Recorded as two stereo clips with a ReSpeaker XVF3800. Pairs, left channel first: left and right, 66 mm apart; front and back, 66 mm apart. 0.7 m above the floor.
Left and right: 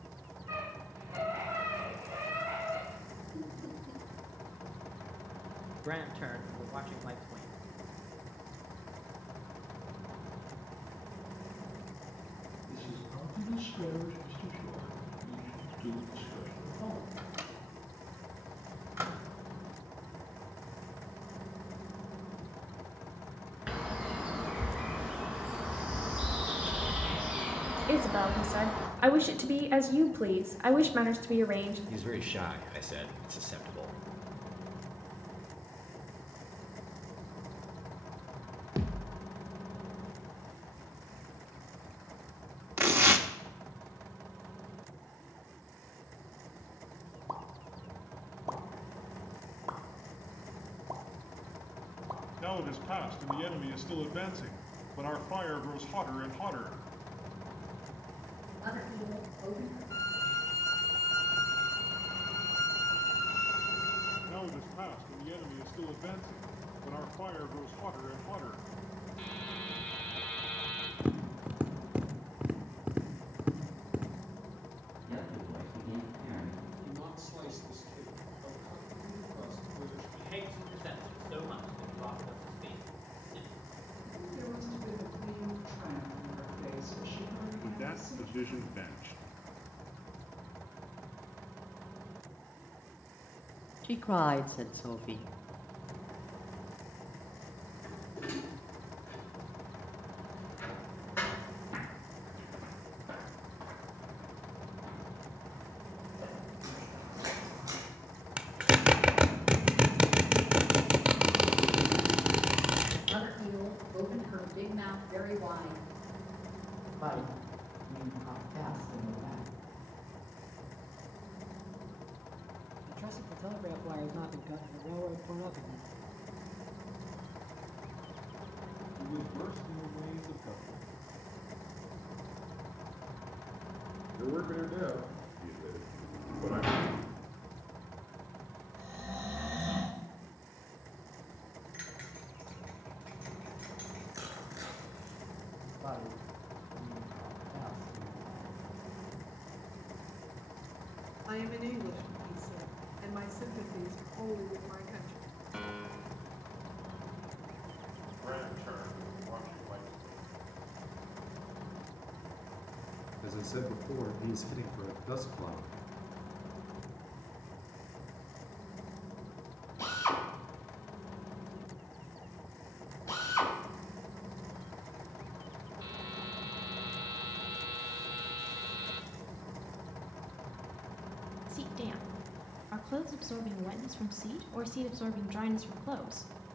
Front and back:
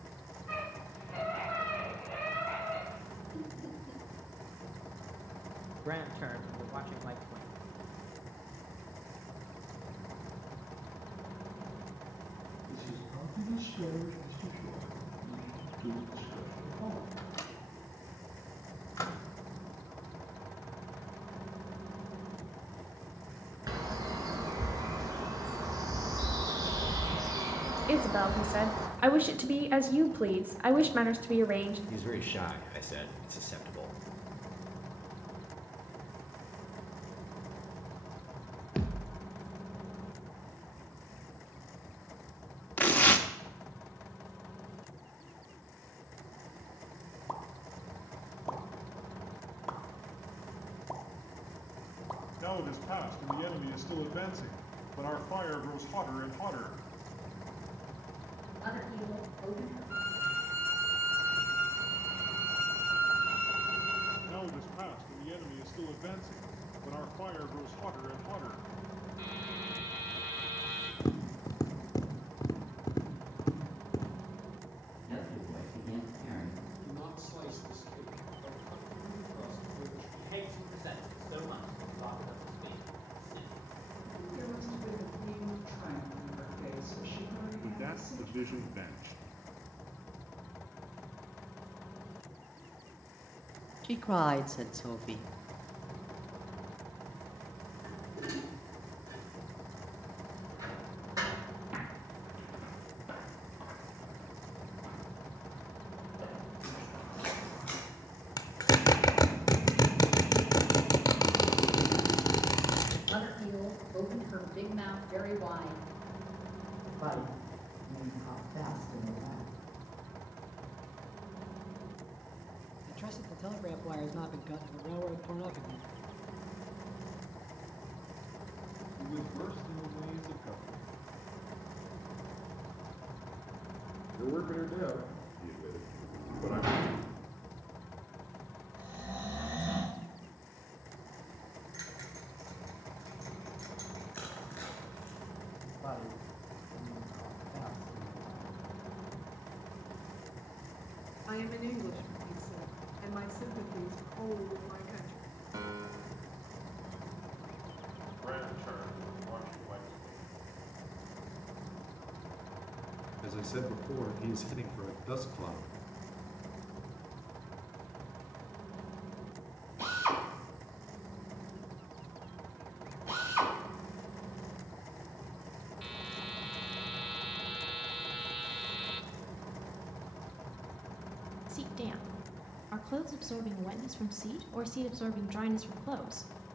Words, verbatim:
Grant turns and we're watching lights blink. This is not in the storage, Mister Troy. You need to do discuss the following. Isabel, he said, I wish it to be as you please. I wish matters to be arranged. He's very shy, I said, and susceptible. Gallon has passed and the enemy is still advancing, but our fire grows hotter and hotter. Other people, over here. Gallon has passed and the enemy is still advancing, but our fire grows hotter and hotter. Deputy voice began preparing. Do not slice this cake. Don't cut through the crust, which hates and resents it so much that he's offered us a space between the city. I think there must have been a gleam of triumph in her face as she heard. With that, the vision vanished. She cried, said Sophie. Mother Eel opened her big mouth very wide. The fight began to cough fast in their back. I trust that the telegraph wire has not been cut and the railroad torn up again. He was versed in the ways of government. Still working her down, he admitted, but I'm... The fight began to cough fast in their back. I am an Englishman, he said, and my sympathies are wholly with my country. Grant turned and was watching lights blink. As I said before, he is heading for a dust cloud. Seat damp. Are clothes absorbing wetness from seat or seat absorbing dryness from clothes?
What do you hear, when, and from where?
0.5 s a scream: 85° right, 7 m; by 3.0 s 70° right, 5.5 m
3.3 s laughter: 110° right, 1.7 m
5.8 s a man speaking: 150° right, 0.5 m
12.7 s a man speaking: 165° left, 5 m
17.2 s a microwave: 45° right, 1.0 m
23.7 s a bird: 160° right, 2 m
27.9 s a woman speaking: 125° right, 0.8 m
31.9 s a man speaking: 35° right, 0.9 m
38.8 s a thud: 75° right, 1.1 m
42.8 s tearing paper: 55° right, 0.7 m
47.3 s a pop: 80° right, 1.0 m
52.4 s a man speaking: 15° left, 0.8 m
58.6 s a woman speaking: 90° right, 6 m
59.9 s a violin: 125° left, 1.6 m
64.3 s a man speaking: 65° left, 0.5 m
69.2 s a buzzer: 165° left, 3 m
71.0 s tapping: 20° right, 0.5 m
75.1 s a man speaking: 90° right, 4.5 m
76.8 s a man speaking: 115° right, 3.5 m
80.2 s a man speaking: 160° right, 2.5 m
84.0 s a woman speaking: 120° right, 5 m
87.6 s a man speaking: 140° left, 0.9 m
93.8 s a man speaking: 65° left, 0.5 m
97.8 s dishes clattering: 150° left, 4.5 m
101.7 s typing on a keyboard: 110° right, 4 m
106.6 s footsteps: 70° right, 7 m; by 107.8 s 75° right, 5.5 m
108.4 s a zipper: 20° right, 0.6 m
113.1 s a woman speaking: 105° right, 3.5 m
116.8 s a woman speaking: 145° right, 3.5 m
122.9 s a man speaking: 75° right, 0.6 m
129.0 s a man speaking: 55° left, 0.9 m
134.2 s a man speaking: 70° right, 1.2 m
135.7 s a sliding door: straight behind, 4 m
138.8 s snoring: 125° right, 1.7 m
141.7 s a bell: 155° right, 2.5 m
144.1 s crushing: 65° right, 3 m
145.7 s a woman speaking: 60° right, 1.5 m
151.3 s a woman speaking: 60° right, 1.0 m
155.5 s a piano: 165° right, 0.5 m
158.2 s a man speaking: 115° right, 3 m
163.2 s a man speaking: 80° left, 1.4 m
169.8 s a drill: 130° left, 2 m
175.8 s a buzzer: 95° right, 0.7 m
181.5 s a woman speaking: 120° right, 0.8 m